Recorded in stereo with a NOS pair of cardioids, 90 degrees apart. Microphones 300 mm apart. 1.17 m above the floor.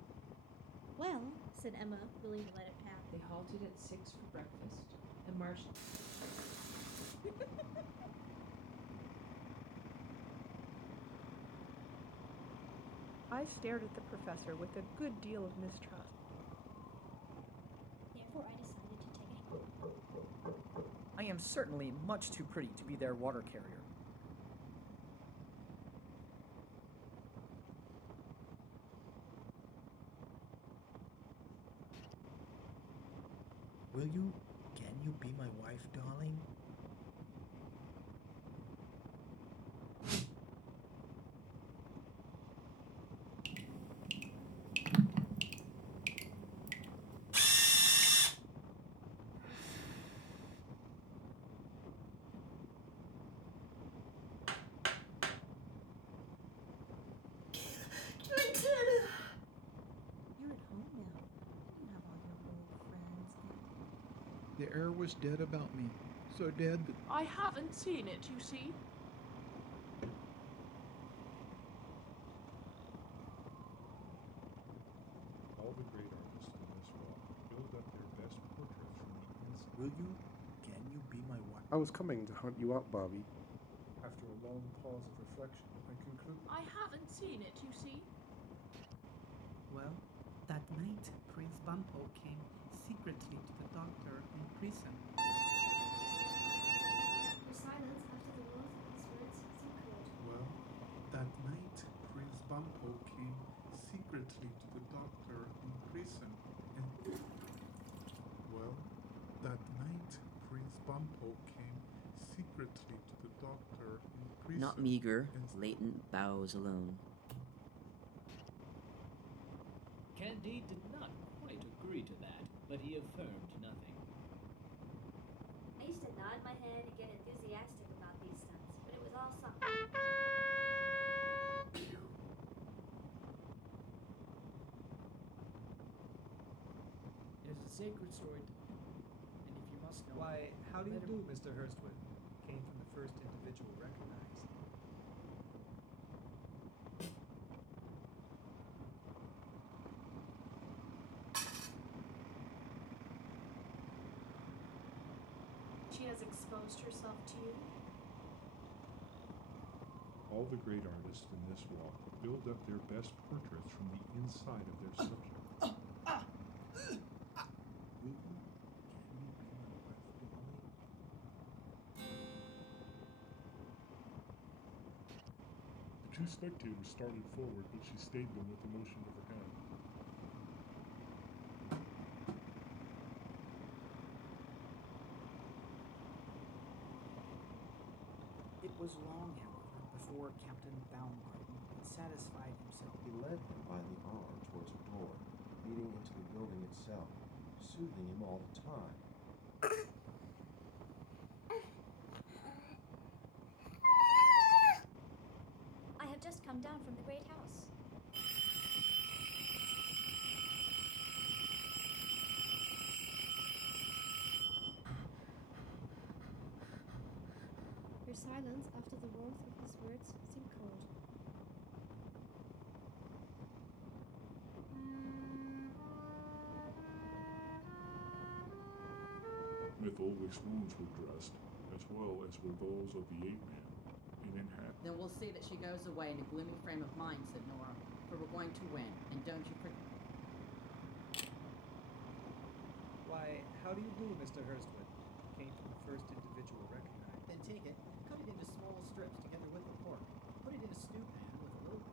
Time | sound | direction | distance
1.0 | a woman speaking | 20° right | 0.5 m
3.1 | a woman speaking | 40° right | 1.6 m
5.8 | frying | 60° right | 2 m
7.2 | a giggle | 35° left | 0.5 m
13.3 | a woman speaking | 5° right | 0.5 m
18.1 | a woman speaking | 20° right | 1.8 m
19.5 | knocking | 65° right | 3 m
21.2 | a man speaking | 10° right | 0.6 m
33.9 | a man speaking | 40° left | 0.8 m
40.0 | a whoosh | 65° right | 1.6 m
43.5 | dripping | 25° right | 0.8 m
47.3 | a drill | 5° right | 1.9 m
49.3 | a whoosh | 40° right | 2.5 m
54.5 | hammering | 45° right | 1.2 m
57.5 | a sneeze | 50° right | 2.5 m
60.4 | a woman speaking | 55° right | 1.4 m
64.6 | a man speaking | 35° right | 0.5 m
67.1 | a woman speaking | straight ahead | 0.9 m
69.7 | a cupboard door | 35° right | 2 m
75.6 | a man speaking | 70° left | 0.7 m
79.8 | a man speaking | 10° right | 0.9 m
81.7 | a man speaking | 10° left | 0.5 m
84.0 | a man speaking | 10° right | 1.8 m
86.5 | a woman speaking | 40° right | 1.3 m
89.7 | a man speaking | 55° right | 0.8 m
95.2 | a violin | 15° right | 1.1 m
97.5 | a woman speaking | 60° right | 2.5 m
100.2 | a man speaking | 45° right | 2 m
107.0 | a toilet flushing | 50° right | 1.2 m
108.5 | a man speaking | 45° left | 0.6 m
114.5 | a man speaking | 50° right | 0.6 m
117.3 | a pop | 60° right | 1.3 m
120.2 | a man speaking | 25° right | 1.1 m
125.8 | a woman speaking | 70° right | 3 m
129.6 | a trumpet | 5° left | 0.6 m
131.7 | whispering | 10° right | 1.1 m
137.4 | a man speaking | 45° right | 1.0 m
140.1 | a man speaking | 60° right | 1.5 m
147.0 | a snare drum | 25° left | 0.8 m
151.3 | dishes clattering | 55° right | 1.4 m
155.9 | a woman speaking | 65° right | 3 m
160.3 | a man speaking | 65° right | 0.8 m
165.0 | a shout | 60° right | 1.2 m
168.0 | a man speaking | 55° right | 1.8 m
171.9 | a guitar | 60° right | 2.5 m
176.0 | a man speaking | 35° left | 0.9 m
181.7 | tapping | 70° right | 1.1 m
188.6 | a man speaking | 5° right | 1.1 m
193.0 | a man speaking | 20° left | 1.1 m
199.6 | a baby crying | 30° left | 0.6 m
206.0 | a woman speaking | straight ahead | 1.5 m
208.1 | a phone ringing | 70° right | 3 m
214.8 | breathing | 45° right | 1.6 m
218.1 | a woman speaking | 25° right | 1.0 m
224.7 | a flute | 60° right | 3 m
229.8 | a man speaking | 60° right | 1.3 m
234.8 | a woman speaking | 10° left | 1.5 m
241.1 | a camera shutter | 20° left | 0.7 m
243.1 | a man speaking | 30° right | 1.0 m
247.3 | a man speaking | 65° right | 1.5 m